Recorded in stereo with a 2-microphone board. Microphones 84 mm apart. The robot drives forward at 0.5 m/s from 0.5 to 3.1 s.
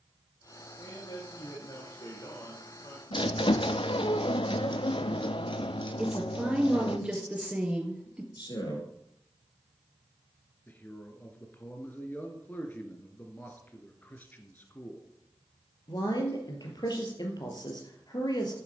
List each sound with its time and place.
0.8 s a man speaking: 60° left (ahead or behind), 6 m; by 3.0 s 65° left (ahead or behind), 5.5 m
3.1 s a squeak: 85° left, 0.6 m
6.0 s a woman speaking: 15° right (ahead or behind), 2.5 m
8.4 s a man speaking: 55° left (ahead or behind), 3 m
10.7 s a man speaking: 20° left (ahead or behind), 2.0 m
15.9 s a man speaking: 55° left (ahead or behind), 3 m